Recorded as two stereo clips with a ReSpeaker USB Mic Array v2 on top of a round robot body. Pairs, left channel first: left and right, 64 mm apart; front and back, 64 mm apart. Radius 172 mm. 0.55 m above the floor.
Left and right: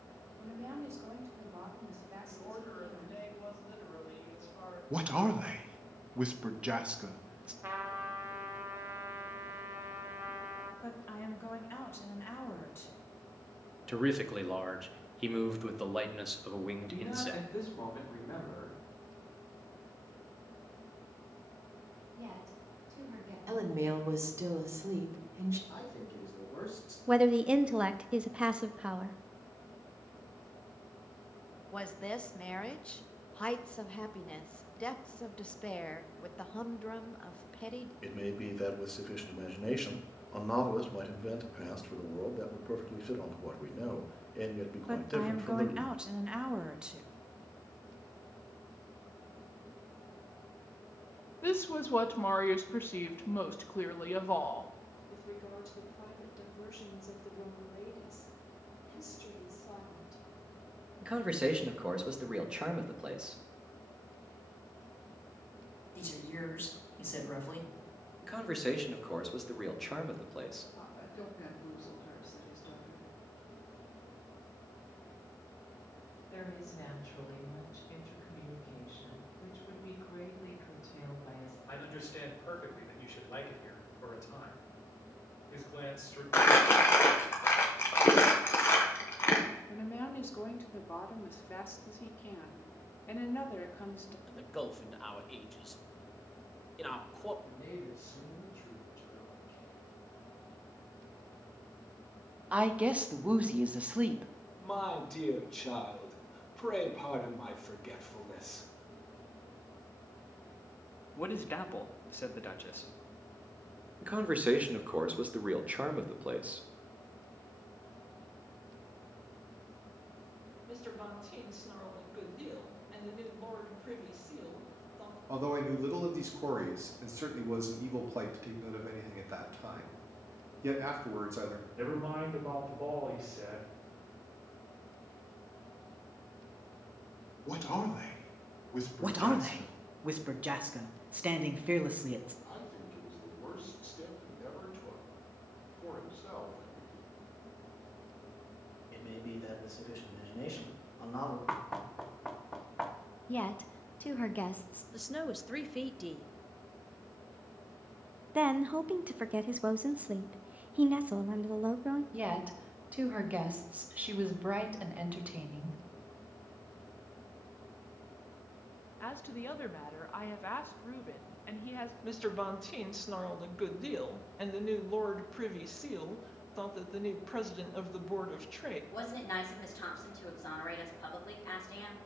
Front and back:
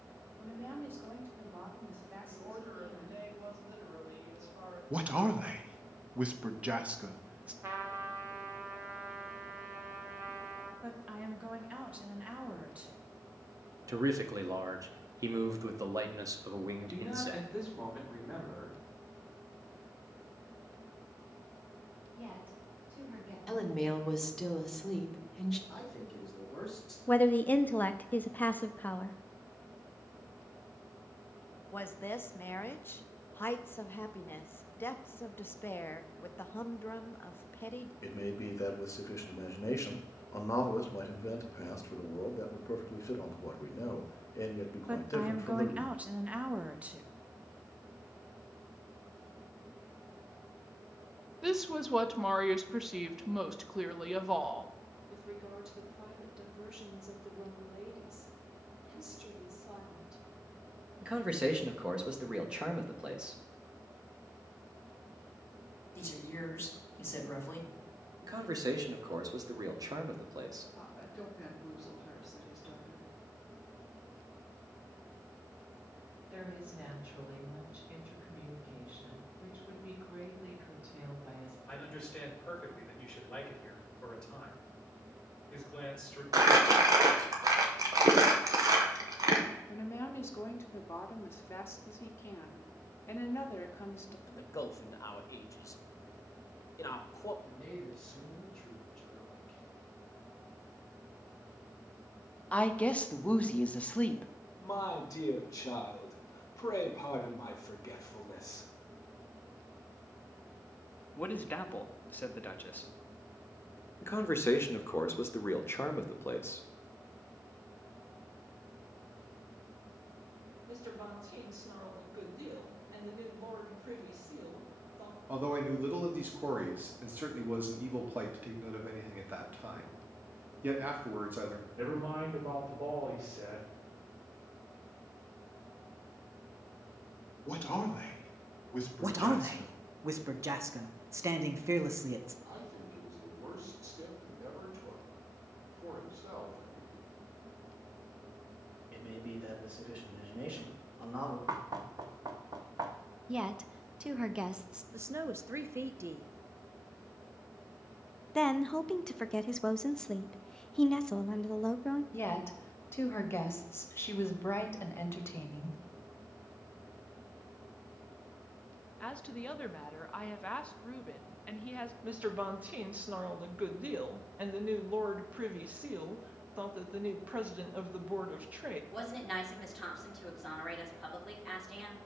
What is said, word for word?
Monogamy is going to move on as fast The as it order of the can. day was literally as far as What are they? Whispered Jaska. But I am going out in an hour or two. Terrifically large, he moved with the lightness of a winged Do not at insect. this moment remember. Yet, to her guess. Ellen Mayle was still asleep, and she I think it is the worst. Whether the intellect is a passive power. Was this marriage? Heights of happiness, depths of despair, with the humdrum of petty. It may be that with sufficient imagination, a novelist might invent a past for the world that would perfectly fit onto what we know, and yet be But quite I different am from going the out in an hour or two. This was what Marius perceived most clearly of all. With regard to the private diversions of the Roman ladies, history is silent. The conversation, of course, was the real charm of the place. These are yours, he said roughly. The conversation, of course, was the real charm of the place. Uh, don't bamboozle her, said his daughter. There is naturally much intercommunication, which would be greatly curtailed by his... I understand perfectly that you should like it here, for a time. His glance stripped... When a man is going to the bottom as fast as he can, and another comes to... The gulf in our ages. In our court... Natives soon the truth, I guess the woozy is asleep. My dear child, pray pardon my forgetfulness. What is Dapple? Said the Duchess. The conversation, of course, was the real charm of the place. Mister Bonteen snarled a good deal, and the new Lord Privy Seal thought... Although I knew little of these quarries, and certainly was an evil plight to take note of anything at that time, yet afterwards I learned... Never mind about the ball, he said. What are they? Whispered What Jaska. are they? Whispered Jaska, standing fearlessly at... I think it was the worst step he ever took. For himself, I mean. It may be that with sufficient imagination, a novel... Yet, to her guests... The snow is three feet deep. Then, hoping to forget his woes in sleep, he nestled under the low-grown... Yet, to her guests, she was bright and entertaining. As to the other matter, I have asked Reuben, and he has... Mister Bonteen snarled a good deal, and the new Lord Privy Seal thought that the new president of the Board of Trade... Wasn't it nice of Miss Thompson to exonerate us publicly? Asked Anne.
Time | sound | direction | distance
0.4 | a woman speaking | 125° right | 3 m
2.2 | a woman speaking | 140° left | 3 m
4.9 | a man speaking | 140° right | 1.0 m
7.6 | a trumpet | 135° right | 1.3 m
10.8 | a woman speaking | 115° left | 1.6 m
13.9 | a man speaking | 175° right | 1.1 m
16.8 | a man speaking | 105° left | 4 m
22.1 | a woman speaking | 120° right | 2.5 m
23.5 | a woman speaking | 85° right | 1.4 m
25.7 | a man speaking | 80° left | 3 m
27.1 | a woman speaking | 35° right | 0.7 m
31.7 | a woman speaking | 30° left | 0.8 m
38.0 | a man speaking | 10° left | 1.1 m
44.9 | a woman speaking | 145° right | 0.8 m
51.4 | a woman speaking | 100° left | 0.8 m
55.1 | a woman speaking | 100° left | 2.5 m
61.0 | a man speaking | 135° right | 1.3 m
66.0 | a woman speaking | 50° left | 2.5 m
68.2 | a man speaking | straight behind | 1.3 m
70.8 | a woman speaking | 90° left | 4 m
76.3 | a woman speaking | 115° left | 4 m
81.7 | a man speaking | 75° left | 3 m
86.3 | crumpling | 145° left | 0.6 m
89.7 | a woman speaking | 45° left | 1.2 m
94.3 | a man speaking | 5° left | 1.1 m
97.4 | a man speaking | 75° left | 4 m
102.5 | a woman speaking | 45° right | 0.9 m
104.6 | a man speaking | 25° left | 1.2 m
111.2 | a man speaking | 50° left | 1.0 m
114.0 | a man speaking | 35° right | 0.9 m
120.7 | a woman speaking | 170° right | 3 m
125.3 | a man speaking | 125° right | 1.2 m
131.7 | a man speaking | 155° right | 3 m
137.4 | a man speaking | 60° left | 2 m
139.0 | a man speaking | 150° right | 0.9 m
142.4 | a man speaking | 155° left | 3 m
148.9 | a man speaking | 115° left | 3 m
151.5 | knocking | 175° left | 0.8 m
153.3 | a woman speaking | 120° left | 0.7 m
154.9 | a woman speaking | straight behind | 0.7 m
158.3 | a woman speaking | 70° right | 0.6 m
162.1 | a woman speaking | 35° right | 1.2 m
169.0 | a woman speaking | 60° left | 0.8 m
172.0 | a woman speaking | 170° left | 1.1 m
178.9 | a woman speaking | 90° left | 2 m